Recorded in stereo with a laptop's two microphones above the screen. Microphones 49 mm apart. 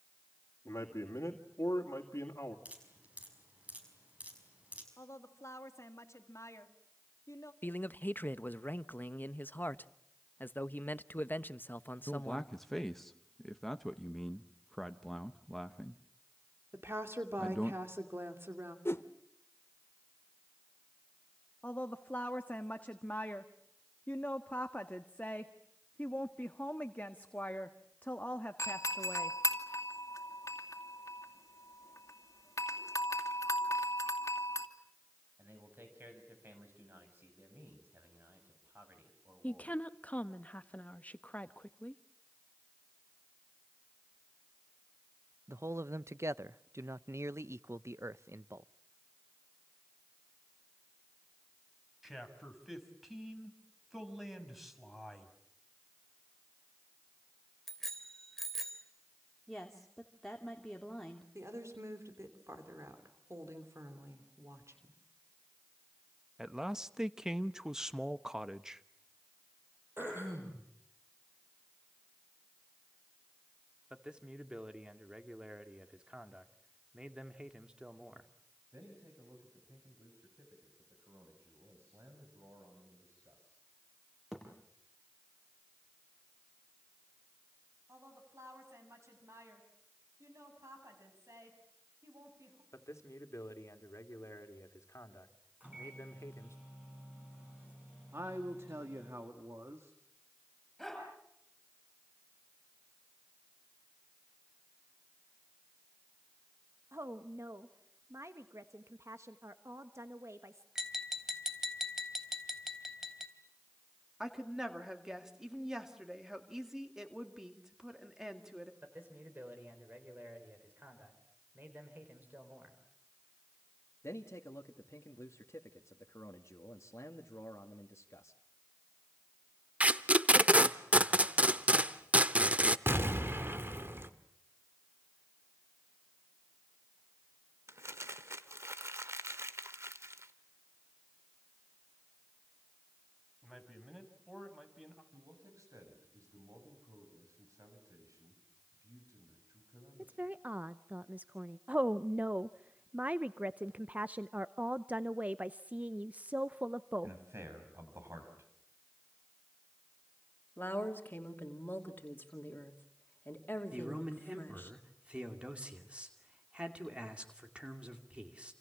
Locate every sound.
0.7 s a man speaking: 65° left (ahead or behind), 2.5 m
2.6 s dripping: 30° right (ahead or behind), 5 m
5.0 s a woman speaking: 70° left (ahead or behind), 2.5 m
7.6 s a man speaking: 40° left (ahead or behind), 1.0 m
12.1 s a man speaking: 5° left (ahead or behind), 0.7 m
16.7 s a woman speaking: 50° right (ahead or behind), 2.5 m
18.9 s a whoosh: 50° left (ahead or behind), 1.1 m
21.6 s a woman speaking: 30° left (ahead or behind), 1.4 m
28.6 s a doorbell: 70° left (ahead or behind), 2.5 m
35.4 s a man speaking: 40° right (ahead or behind), 8 m
39.4 s a woman speaking: 25° left (ahead or behind), 0.9 m
45.5 s a man speaking: 60° right (ahead or behind), 0.6 m
52.0 s a man speaking: centre (ahead or behind), 5.5 m
57.7 s a bicycle bell: 5° left (ahead or behind), 3 m
59.5 s a woman speaking: 10° left (ahead or behind), 2.5 m
61.4 s a woman speaking: 65° right (ahead or behind), 3.5 m
66.4 s a man speaking: 10° right (ahead or behind), 0.9 m
70.0 s throat clearing: 45° right (ahead or behind), 8 m
73.9 s a man speaking: 15° right (ahead or behind), 2.5 m
78.7 s a man speaking: 60° right (ahead or behind), 6.5 m
84.3 s a thud: 10° right (ahead or behind), 5 m
87.9 s a woman speaking: 65° right (ahead or behind), 7 m
92.7 s a man speaking: 70° left (ahead or behind), 2.5 m
95.6 s a microwave: 30° right (ahead or behind), 8.5 m
98.1 s a man speaking: 55° right (ahead or behind), 2 m
100.8 s a dog barking: centre (ahead or behind), 9 m
106.9 s a woman speaking: 65° right (ahead or behind), 1.4 m
110.8 s tapping: 10° right (ahead or behind), 3 m
114.2 s a woman speaking: 10° right (ahead or behind), 2 m
118.8 s a man speaking: 40° right (ahead or behind), 4.5 m
124.0 s a man speaking: 65° left (ahead or behind), 1.6 m
129.8 s tape being pulled: 30° right (ahead or behind), 0.7 m
132.9 s an explosion: 45° right (ahead or behind), 1.8 m
137.7 s crumpling: 60° right (ahead or behind), 1.2 m
143.4 s a man speaking: 5° right (ahead or behind), 5.5 m
145.1 s a man speaking: 85° right, 8 m
150.0 s a woman speaking: 30° right (ahead or behind), 0.7 m
151.7 s a woman speaking: 25° right (ahead or behind), 0.6 m
157.0 s a man speaking: 55° right (ahead or behind), 5 m
160.6 s a woman speaking: 35° left (ahead or behind), 2.5 m
163.7 s a man speaking: 25° right (ahead or behind), 2.5 m